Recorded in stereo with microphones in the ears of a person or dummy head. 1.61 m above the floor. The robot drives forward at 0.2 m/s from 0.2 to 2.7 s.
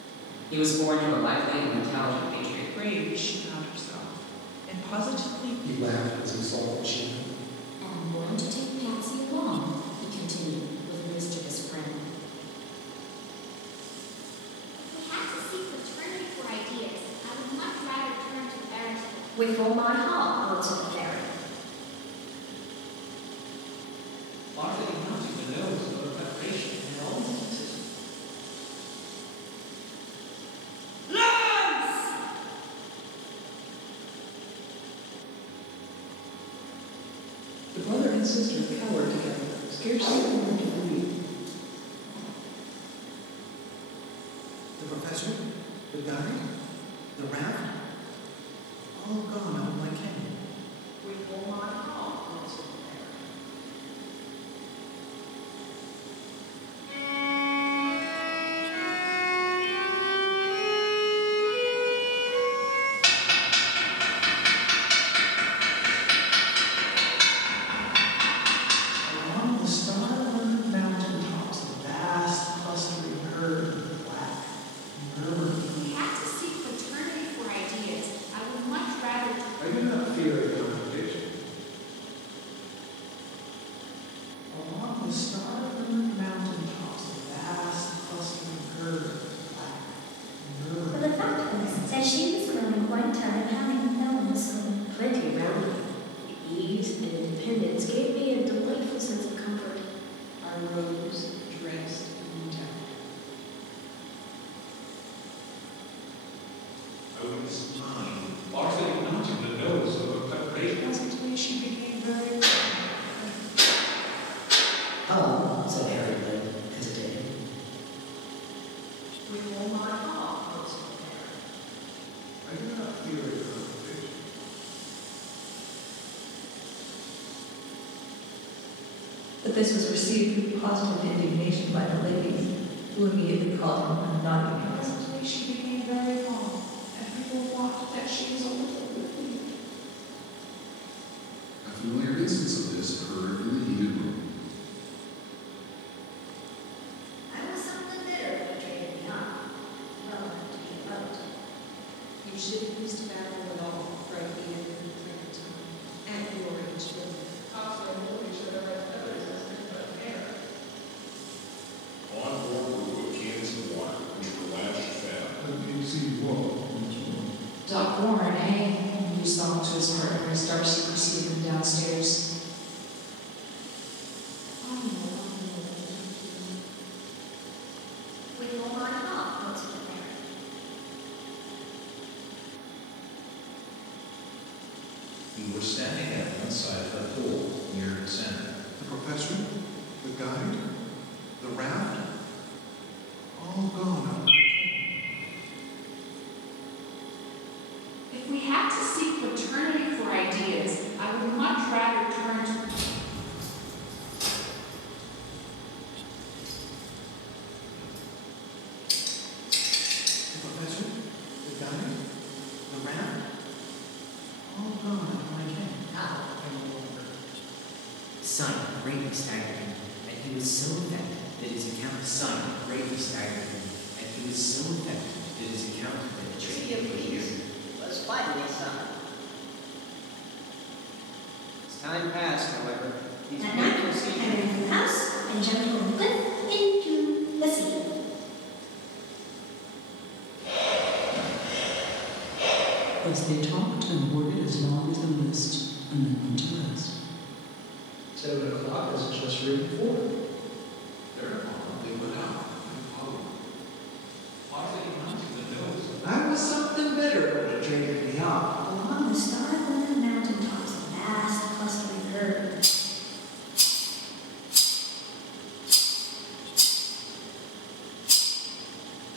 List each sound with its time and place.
0.5 s a man speaking: 85° left, 1.4 m; by 2.6 s 70° left (ahead or behind), 1.5 m
2.7 s a woman speaking: 5° left (ahead or behind), 0.5 m
5.6 s a man speaking: 60° right (ahead or behind), 0.8 m
7.8 s a woman speaking: 65° left (ahead or behind), 0.8 m
14.8 s a woman speaking: 20° left (ahead or behind), 0.5 m
19.4 s a man speaking: 30° right (ahead or behind), 0.5 m
24.6 s a man speaking: 65° left (ahead or behind), 1.1 m
31.1 s a shout: 5° left (ahead or behind), 0.7 m
37.7 s a woman speaking: 40° left (ahead or behind), 1.3 m
40.0 s tape being pulled: 35° left (ahead or behind), 0.5 m
44.8 s a man speaking: 70° right (ahead or behind), 0.6 m
51.0 s a man speaking: 35° left (ahead or behind), 1.8 m
56.9 s a violin: 5° left (ahead or behind), 0.8 m
63.0 s ticking: 15° left (ahead or behind), 1.5 m
69.1 s a woman speaking: 65° left (ahead or behind), 1.4 m
75.6 s a woman speaking: 70° right (ahead or behind), 0.7 m
79.6 s a man speaking: 80° left, 0.7 m
84.5 s a woman speaking: 60° left (ahead or behind), 1.8 m
90.9 s a woman speaking: 30° left (ahead or behind), 1.9 m
94.9 s a woman speaking: 80° left, 0.9 m
100.4 s a woman speaking: 55° left (ahead or behind), 0.6 m
107.1 s a man speaking: 55° left (ahead or behind), 1.7 m
108.5 s a man speaking: 35° left (ahead or behind), 1.9 m
110.8 s a woman speaking: 75° left (ahead or behind), 0.7 m
112.4 s a whoosh: 75° left (ahead or behind), 0.9 m
115.1 s a man speaking: 80° left, 1.2 m
119.3 s a man speaking: 50° left (ahead or behind), 0.8 m
122.4 s a man speaking: 40° left (ahead or behind), 1.9 m
129.4 s a woman speaking: 55° left (ahead or behind), 1.8 m
134.7 s a woman speaking: 55° left (ahead or behind), 1.5 m
141.6 s a man speaking: 20° left (ahead or behind), 0.8 m
147.3 s a woman speaking: 30° left (ahead or behind), 1.3 m
152.2 s a woman speaking: 55° left (ahead or behind), 0.7 m
157.5 s a woman speaking: 65° left (ahead or behind), 1.0 m
162.1 s a man speaking: 60° left (ahead or behind), 0.9 m
165.4 s a man speaking: 30° left (ahead or behind), 0.9 m
167.7 s a woman speaking: 45° left (ahead or behind), 1.5 m
174.6 s a woman speaking: 15° left (ahead or behind), 0.8 m
178.4 s a man speaking: 30° left (ahead or behind), 1.2 m
185.3 s a man speaking: 50° left (ahead or behind), 0.8 m
188.8 s a man speaking: centre (ahead or behind), 0.6 m
194.3 s a bird: 55° left (ahead or behind), 0.7 m
198.1 s a woman speaking: 25° right (ahead or behind), 0.7 m
202.6 s keys jangling: 40° left (ahead or behind), 1.3 m
208.9 s scissors: 30° left (ahead or behind), 0.5 m
210.3 s a man speaking: 30° left (ahead or behind), 0.7 m
215.9 s a man speaking: 35° left (ahead or behind), 0.8 m
218.2 s a man speaking: 55° left (ahead or behind), 0.6 m
222.0 s a man speaking: 40° left (ahead or behind), 1.9 m
226.3 s a man speaking: centre (ahead or behind), 0.8 m
231.6 s a man speaking: 5° left (ahead or behind), 0.5 m
233.4 s a woman speaking: 25° left (ahead or behind), 1.2 m
240.4 s breathing: 55° left (ahead or behind), 0.8 m
243.0 s a woman speaking: 75° left (ahead or behind), 0.7 m
248.2 s a man speaking: 20° left (ahead or behind), 1.4 m
251.1 s a man speaking: 65° left (ahead or behind), 1.0 m
254.5 s a man speaking: 65° left (ahead or behind), 1.1 m
256.0 s a woman speaking: 50° left (ahead or behind), 1.3 m
258.6 s a woman speaking: 25° left (ahead or behind), 1.0 m
262.6 s a rattle: 50° left (ahead or behind), 0.6 m